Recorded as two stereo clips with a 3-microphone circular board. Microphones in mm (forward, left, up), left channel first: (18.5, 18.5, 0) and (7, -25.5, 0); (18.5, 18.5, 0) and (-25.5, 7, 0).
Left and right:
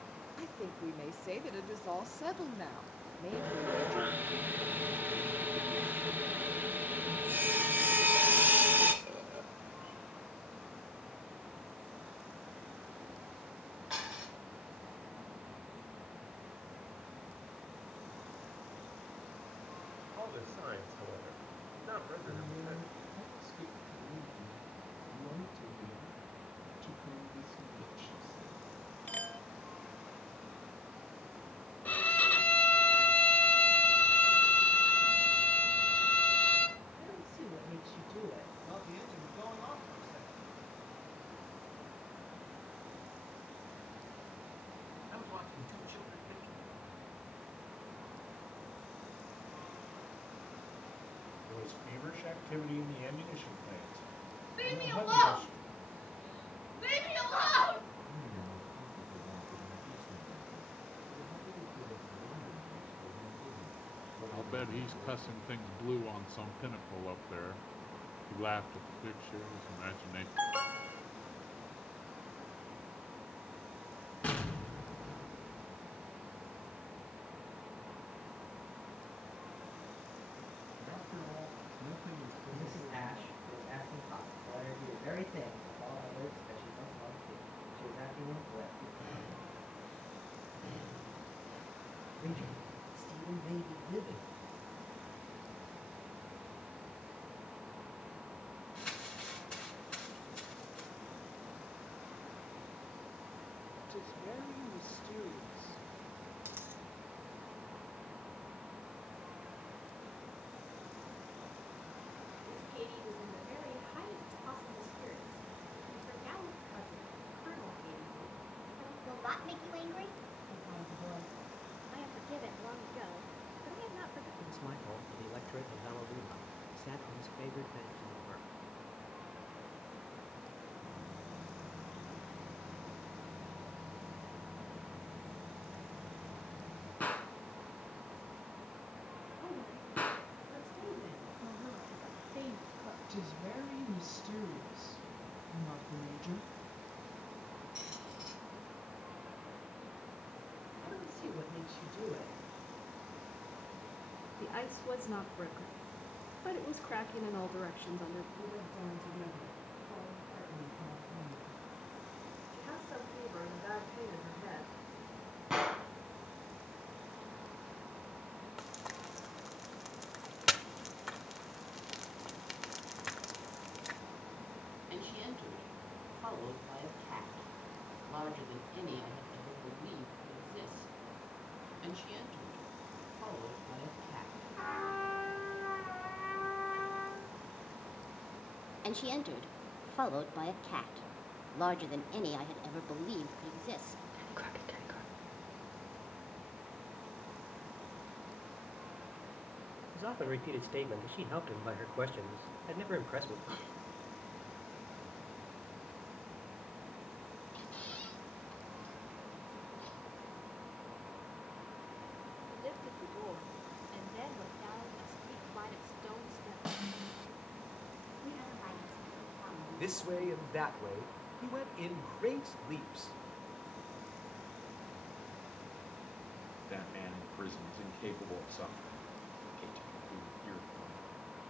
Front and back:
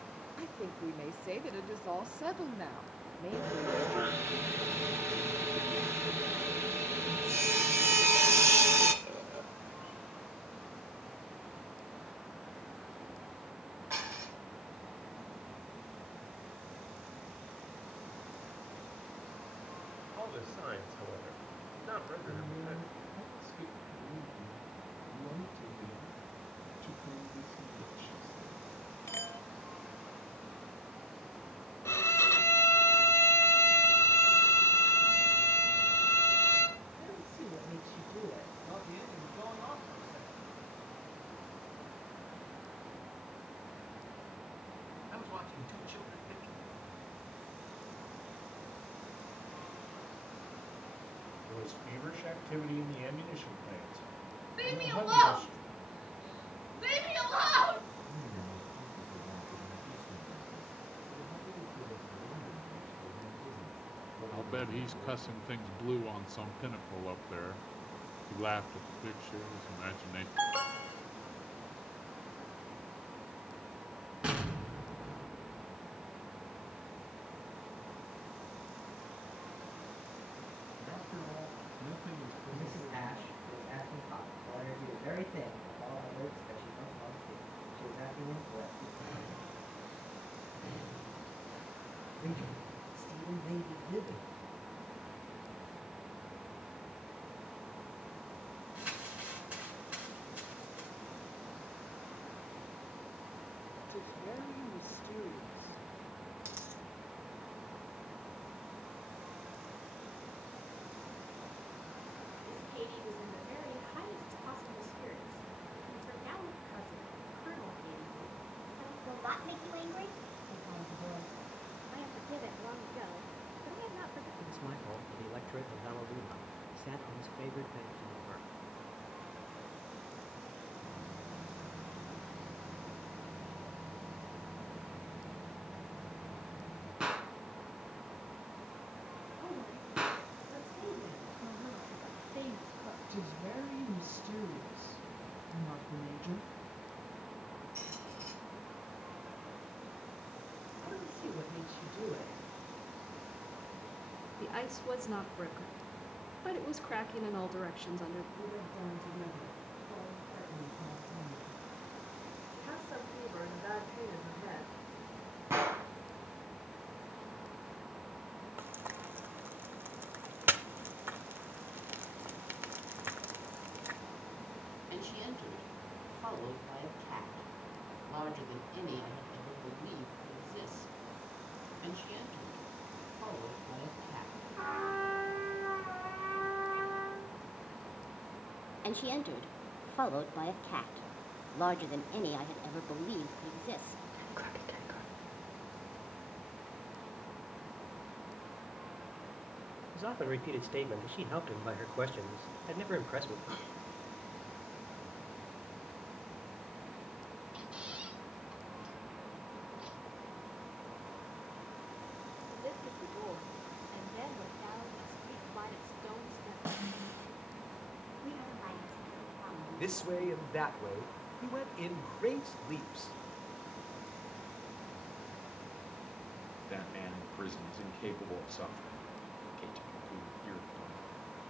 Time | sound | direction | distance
0.4 | a woman speaking | 170° left | 0.8 m
3.3 | sawing | 150° right | 1.9 m
9.0 | a bird | 140° right | 1.1 m
13.9 | dishes clattering | 175° left | 5 m
20.2 | a woman speaking | 110° right | 1.9 m
22.3 | a woman speaking | 160° left | 7.5 m
29.1 | a clink | 30° left | 1.6 m
31.9 | a violin | 25° left | 1.6 m
37.0 | a woman speaking | 160° left | 7 m
38.7 | a man speaking | 155° left | 3.5 m
45.1 | a man speaking | 125° right | 3.5 m
51.5 | a man speaking | 125° left | 3 m
54.6 | a shout | 125° left | 4.5 m
58.1 | a man speaking | 165° right | 3 m
64.3 | a man speaking | 85° left | 0.7 m
70.4 | an alarm | 140° right | 1.4 m
74.2 | an explosion | 130° left | 1.9 m
80.8 | a man speaking | 110° right | 3.5 m
82.5 | a man speaking | 170° left | 6 m
89.0 | breathing | 125° left | 5 m
92.2 | a man speaking | 165° left | 8 m
98.8 | crumpling | 140° left | 7 m
103.9 | a woman speaking | 35° left | 1.5 m
106.5 | a dropped coin | 135° right | 1.5 m
112.5 | a woman speaking | 175° left | 6.5 m
119.0 | a woman speaking | 170° left | 2.5 m
121.9 | a woman speaking | 175° right | 1.1 m
124.4 | a man speaking | 135° left | 1.1 m
130.8 | a microwave | 170° left | 8 m
137.0 | a gunshot | 125° left | 1.1 m
139.4 | a woman speaking | 145° left | 5 m
141.4 | a woman speaking | 160° right | 3.5 m
143.1 | a woman speaking | 155° left | 4 m
147.8 | a squeak | 175° left | 3.5 m
150.8 | a woman speaking | 140° left | 5.5 m
154.4 | a woman speaking | 90° left | 1.1 m
158.3 | a woman speaking | 170° left | 7 m
162.5 | a woman speaking | 165° left | 7.5 m
165.5 | a gunshot | 175° left | 2 m
168.6 | frying | 165° left | 0.8 m
174.9 | a woman speaking | 165° right | 4.5 m
181.8 | a woman speaking | 175° left | 4 m
184.6 | a trumpet | 155° left | 7 m
188.8 | a woman speaking | 25° left | 1.0 m
194.1 | whispering | 160° right | 1.4 m
199.9 | a man speaking | 125° right | 1.2 m
203.5 | a cough | 175° right | 4 m
207.5 | a squeak | 130° left | 1.4 m
212.5 | a woman speaking | 175° right | 1.9 m
216.7 | a snare drum | 175° left | 1.8 m
218.2 | a woman speaking | 145° left | 4.5 m
219.8 | a man speaking | 45° right | 1.4 m
226.6 | a man speaking | 65° left | 1.4 m